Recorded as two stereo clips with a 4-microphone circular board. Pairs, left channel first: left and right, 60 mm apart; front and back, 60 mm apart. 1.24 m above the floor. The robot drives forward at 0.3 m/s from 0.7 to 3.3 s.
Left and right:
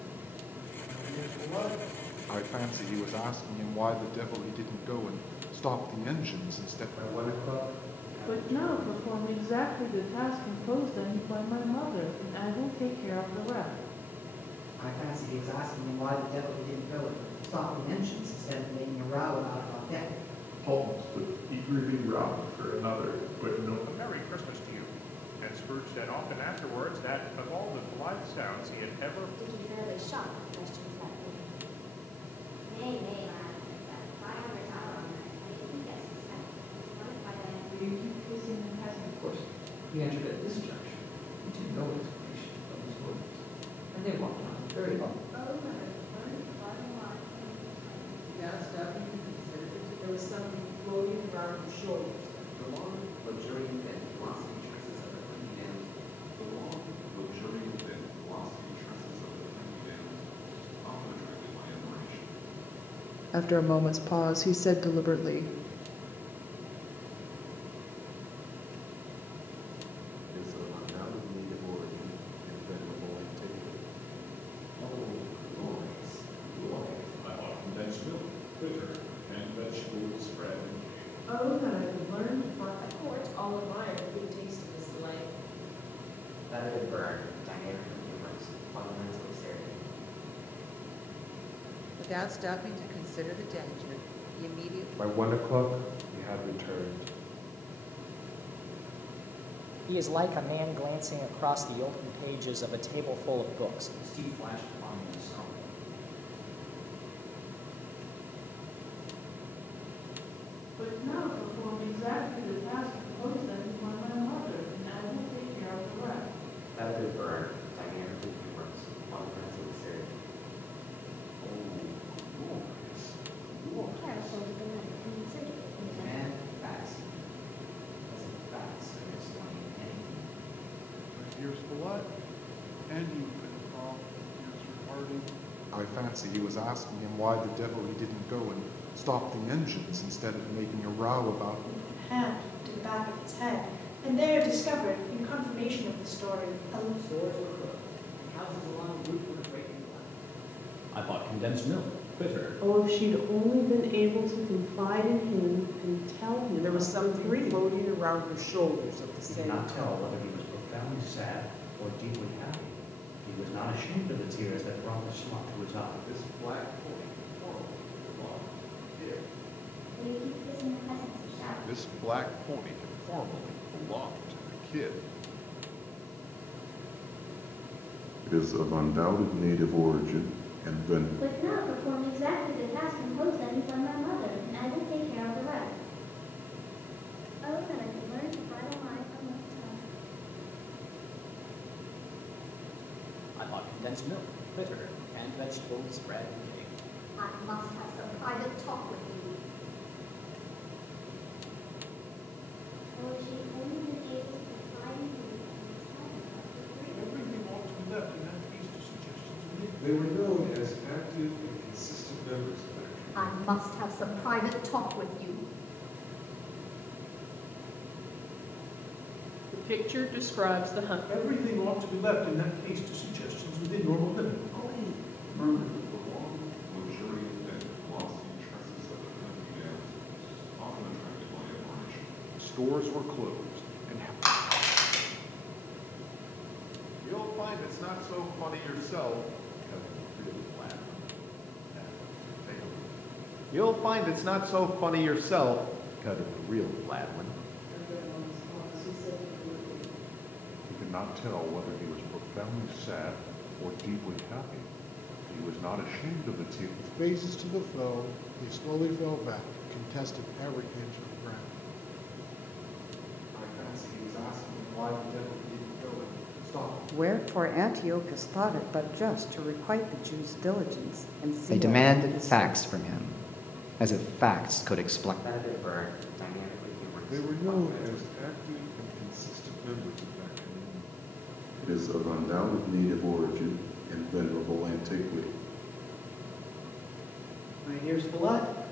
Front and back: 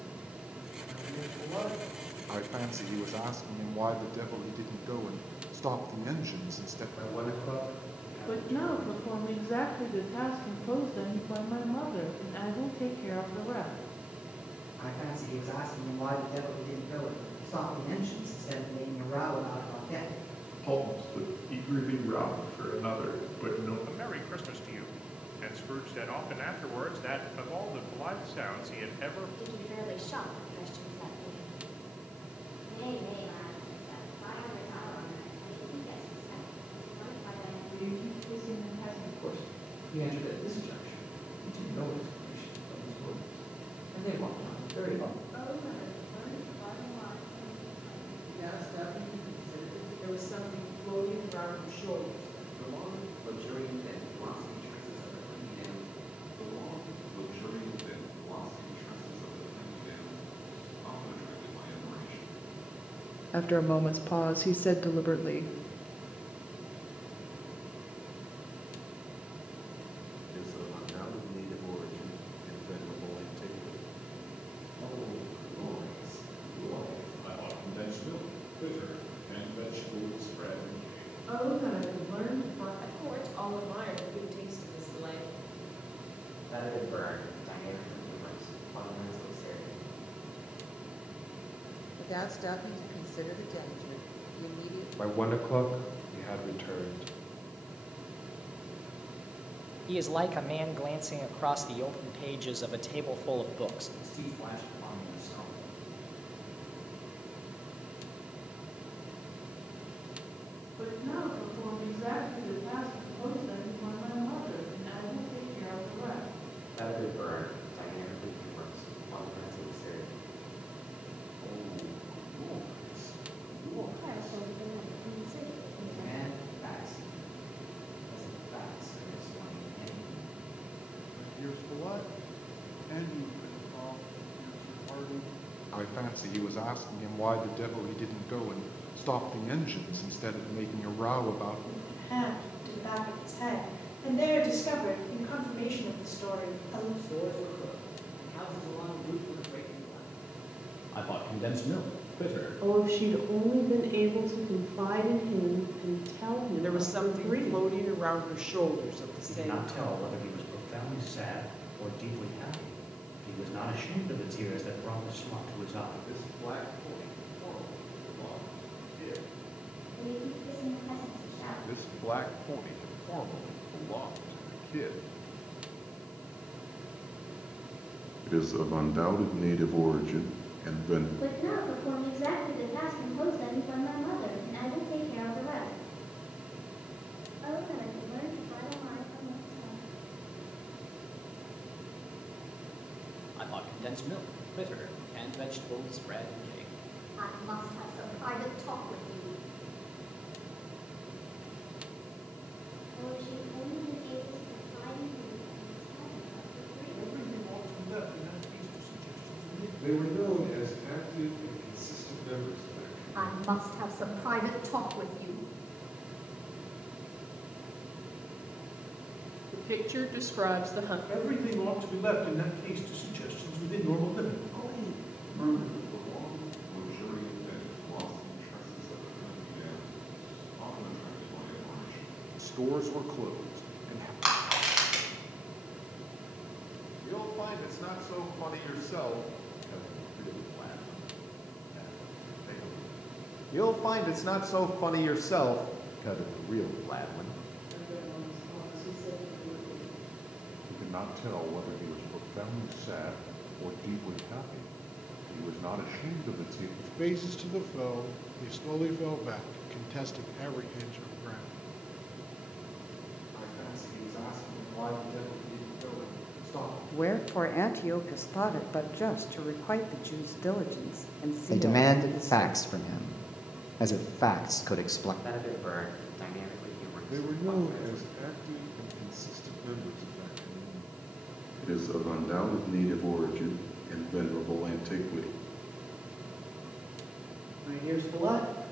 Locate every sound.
0.9 s a man speaking: 100° left, 2.5 m; by 1.8 s 105° left, 2.5 m
2.3 s a man speaking: 140° left, 0.5 m; by 6.9 s 155° left, 0.8 m
7.0 s a man speaking: 45° right, 3 m
8.3 s a woman speaking: 60° left, 0.8 m
14.8 s a man speaking: 65° left, 4.5 m
20.6 s a man speaking: 65° right, 3 m
23.9 s a man speaking: 95° left, 1.0 m
29.4 s a woman speaking: 75° right, 1.9 m
32.7 s a woman speaking: straight ahead, 2.5 m
37.7 s a woman speaking: 20° left, 5 m
39.2 s a man speaking: 15° left, 5 m
45.3 s a woman speaking: 40° right, 3 m
48.3 s a woman speaking: 165° left, 1.4 m
50.0 s a woman speaking: 55° right, 3.5 m
52.6 s a man speaking: 120° left, 2.5 m
56.3 s a man speaking: 70° left, 5.5 m
63.3 s a woman speaking: 60° left, 0.6 m
70.3 s a man speaking: 80° right, 1.5 m
74.8 s a man speaking: 130° left, 2.5 m
77.2 s a man speaking: 50° left, 4.5 m
81.3 s a woman speaking: 85° left, 4.5 m
82.8 s a woman speaking: 105° left, 1.4 m
86.5 s a man speaking: 10° left, 4.5 m
92.0 s a woman speaking: straight ahead, 0.7 m
95.0 s a man speaking: 65° right, 1.1 m
99.9 s a man speaking: 90° right, 0.5 m
104.0 s a man speaking: 20° left, 4 m
110.8 s a woman speaking: 95° left, 3 m
116.8 s a man speaking: 35° left, 3.5 m
121.4 s a man speaking: 145° left, 2 m
124.0 s a woman speaking: 160° left, 1.1 m
125.8 s a man speaking: straight ahead, 5 m
131.1 s a man speaking: 20° left, 0.9 m
135.7 s a man speaking: 60° right, 0.8 m
141.7 s a woman speaking: 10° right, 3.5 m
146.9 s a man speaking: 55° left, 1.9 m
150.9 s a man speaking: 35° right, 0.8 m
152.6 s a woman speaking: 135° right, 1.1 m
156.6 s a woman speaking: 105° right, 1.0 m
159.3 s a man speaking: 85° left, 2.5 m
166.0 s a man speaking: 55° left, 2.5 m
170.0 s a woman speaking: 25° left, 3.5 m
171.7 s a man speaking: 5° right, 0.7 m
178.3 s a man speaking: 100° right, 0.6 m
181.2 s a woman speaking: 15° right, 3.5 m
187.4 s a woman speaking: 170° left, 1.8 m
193.4 s a man speaking: 75° left, 0.9 m
197.2 s a woman speaking: 110° left, 3 m
203.0 s a woman speaking: 65° left, 2 m
206.9 s a man speaking: 155° left, 3 m
209.8 s a man speaking: 120° left, 4.5 m
213.2 s a woman speaking: 135° left, 1.5 m
219.5 s a woman speaking: 140° right, 0.8 m
221.1 s a man speaking: 65° left, 2 m
224.5 s a woman speaking: 145° left, 4 m
225.9 s a man speaking: 10° left, 4 m
232.4 s a man speaking: 150° right, 0.8 m
234.2 s crushing: 105° left, 2.5 m
237.0 s a man speaking: 40° left, 1.4 m
243.5 s a man speaking: 25° right, 0.6 m
247.7 s a woman speaking: 130° left, 2.5 m
250.7 s a man speaking: 175° right, 0.7 m
256.8 s a man speaking: 85° left, 0.6 m
263.3 s a man speaking: 45° left, 1.7 m
266.9 s a woman speaking: 45° right, 0.5 m
271.5 s a man speaking: 20° left, 0.6 m
275.2 s a man speaking: 70° left, 1.2 m
277.1 s a man speaking: 145° right, 0.5 m
281.6 s a man speaking: 70° right, 1.2 m
287.6 s a man speaking: 140° left, 2 m